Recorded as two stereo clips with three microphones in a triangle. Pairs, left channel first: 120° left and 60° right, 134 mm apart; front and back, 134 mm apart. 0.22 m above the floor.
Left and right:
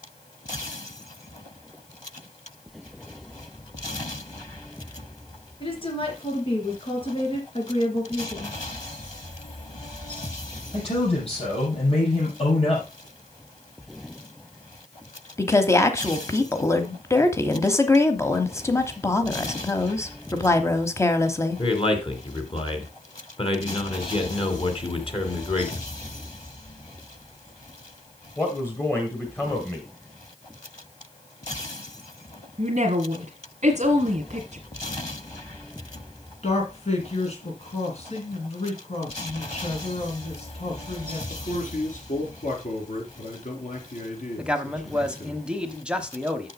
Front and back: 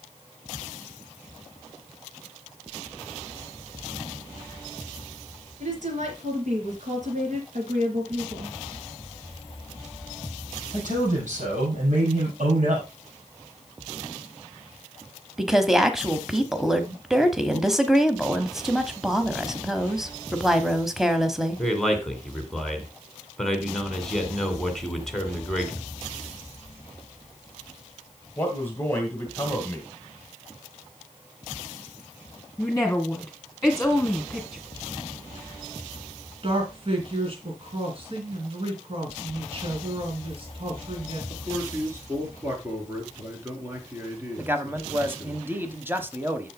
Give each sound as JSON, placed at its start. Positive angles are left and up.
{"t": 5.6, "sound": "a woman speaking", "azimuth_deg": 165, "distance_m": 3.0}
{"t": 10.7, "sound": "a man speaking", "azimuth_deg": 160, "distance_m": 6.0}
{"t": 15.4, "sound": "a woman speaking", "azimuth_deg": 100, "distance_m": 1.0}
{"t": 21.6, "sound": "a man speaking", "azimuth_deg": 85, "distance_m": 2.0}
{"t": 28.4, "sound": "a man speaking", "azimuth_deg": 60, "distance_m": 1.7}
{"t": 32.6, "sound": "a woman speaking", "azimuth_deg": -85, "distance_m": 1.7}
{"t": 36.4, "sound": "a man speaking", "azimuth_deg": 145, "distance_m": 3.0}
{"t": 41.3, "sound": "a man speaking", "azimuth_deg": 110, "distance_m": 3.0}
{"t": 44.4, "sound": "a man speaking", "azimuth_deg": -135, "distance_m": 1.0}